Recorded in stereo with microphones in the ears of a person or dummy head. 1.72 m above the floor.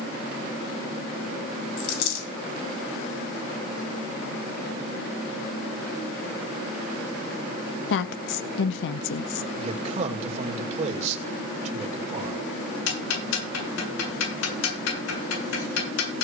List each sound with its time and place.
1.8 s a dropped coin: 75° left (ahead or behind), 8.5 m
7.9 s a woman speaking: 70° left (ahead or behind), 0.8 m
9.5 s a man speaking: 35° right (ahead or behind), 2.5 m
12.9 s ticking: 85° left, 9 m